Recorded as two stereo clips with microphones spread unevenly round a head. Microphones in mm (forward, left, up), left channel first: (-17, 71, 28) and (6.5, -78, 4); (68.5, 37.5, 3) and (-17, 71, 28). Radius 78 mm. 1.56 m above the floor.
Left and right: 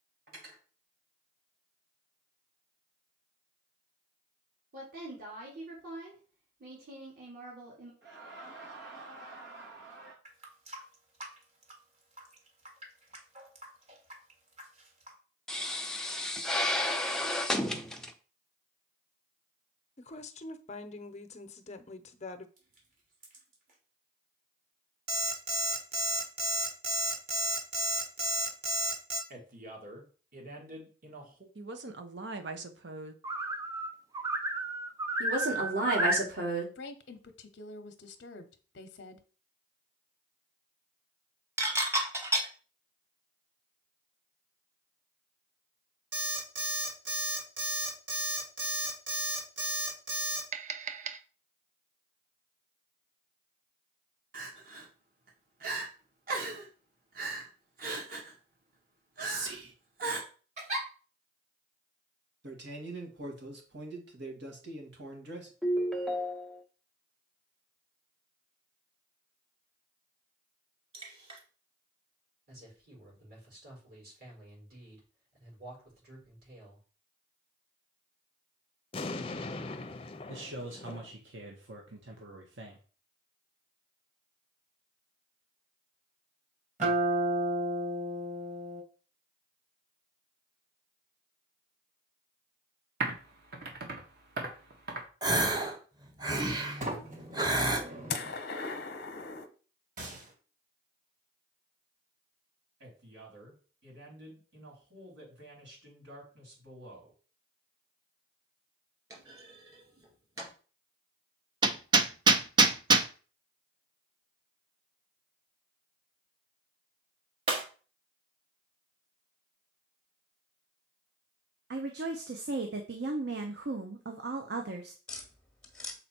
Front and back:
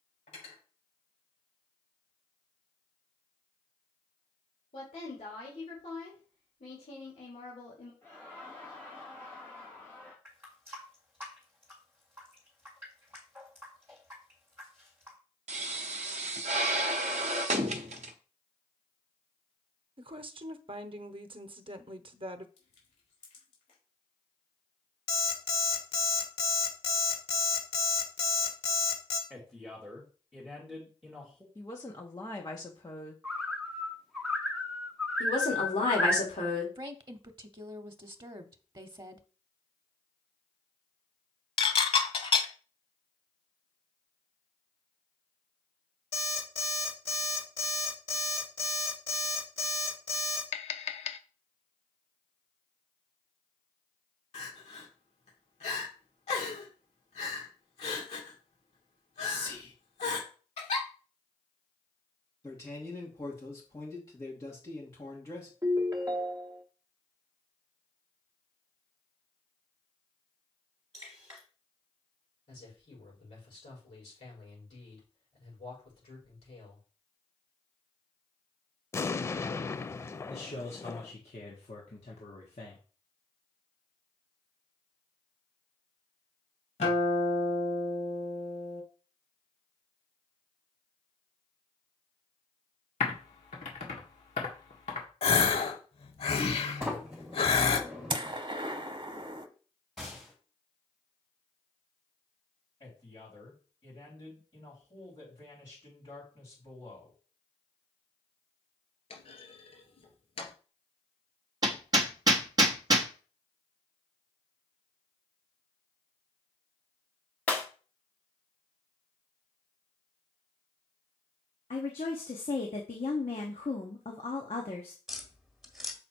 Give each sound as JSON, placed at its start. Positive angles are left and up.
{"t": 0.3, "sound": "cutlery clinking", "azimuth_deg": -50, "distance_m": 5.0}
{"t": 4.7, "sound": "a woman speaking", "azimuth_deg": -45, "distance_m": 2.5}
{"t": 8.0, "sound": "laughter", "azimuth_deg": -100, "distance_m": 1.9}
{"t": 10.2, "sound": "a running tap", "azimuth_deg": -130, "distance_m": 1.6}
{"t": 15.5, "sound": "a pop", "azimuth_deg": -175, "distance_m": 0.7}
{"t": 20.0, "sound": "a woman speaking", "azimuth_deg": 145, "distance_m": 0.8}
{"t": 22.6, "sound": "crushing", "azimuth_deg": -40, "distance_m": 3.0}
{"t": 25.1, "sound": "an alarm clock", "azimuth_deg": -30, "distance_m": 1.4}
{"t": 29.3, "sound": "a man speaking", "azimuth_deg": -120, "distance_m": 2.0}
{"t": 31.6, "sound": "a woman speaking", "azimuth_deg": -90, "distance_m": 1.2}
{"t": 33.2, "sound": "a bird", "azimuth_deg": -150, "distance_m": 0.8}
{"t": 35.2, "sound": "a woman speaking", "azimuth_deg": -50, "distance_m": 2.5}
{"t": 36.8, "sound": "a woman speaking", "azimuth_deg": 120, "distance_m": 0.8}
{"t": 41.6, "sound": "dishes clattering", "azimuth_deg": -5, "distance_m": 1.1}
{"t": 46.1, "sound": "an alarm clock", "azimuth_deg": -90, "distance_m": 3.5}
{"t": 50.5, "sound": "tapping", "azimuth_deg": -35, "distance_m": 0.5}
{"t": 54.3, "sound": "crying", "azimuth_deg": -45, "distance_m": 1.9}
{"t": 59.2, "sound": "whispering", "azimuth_deg": -90, "distance_m": 1.7}
{"t": 60.6, "sound": "a giggle", "azimuth_deg": -30, "distance_m": 2.5}
{"t": 62.4, "sound": "a man speaking", "azimuth_deg": -90, "distance_m": 2.5}
{"t": 65.6, "sound": "a ringtone", "azimuth_deg": 180, "distance_m": 0.8}
{"t": 70.9, "sound": "dripping", "azimuth_deg": -140, "distance_m": 2.5}
{"t": 72.5, "sound": "a man speaking", "azimuth_deg": -50, "distance_m": 5.5}
{"t": 78.9, "sound": "an explosion", "azimuth_deg": 45, "distance_m": 0.5}
{"t": 80.3, "sound": "a man speaking", "azimuth_deg": -65, "distance_m": 1.3}
{"t": 86.8, "sound": "a guitar", "azimuth_deg": -30, "distance_m": 3.5}
{"t": 93.0, "sound": "typing on a keyboard", "azimuth_deg": -50, "distance_m": 1.6}
{"t": 95.2, "sound": "a gasp", "azimuth_deg": -15, "distance_m": 1.0}
{"t": 96.8, "sound": "a sliding door", "azimuth_deg": -125, "distance_m": 2.5}
{"t": 98.1, "sound": "a gunshot", "azimuth_deg": 125, "distance_m": 1.0}
{"t": 100.0, "sound": "a gunshot", "azimuth_deg": -120, "distance_m": 2.5}
{"t": 102.8, "sound": "a man speaking", "azimuth_deg": -80, "distance_m": 4.0}
{"t": 109.1, "sound": "a clunk", "azimuth_deg": -15, "distance_m": 2.5}
{"t": 111.6, "sound": "hammering", "azimuth_deg": -145, "distance_m": 0.6}
{"t": 117.5, "sound": "breaking glass", "azimuth_deg": -110, "distance_m": 1.1}
{"t": 121.7, "sound": "a woman speaking", "azimuth_deg": -65, "distance_m": 0.8}
{"t": 125.1, "sound": "tapping", "azimuth_deg": 150, "distance_m": 1.4}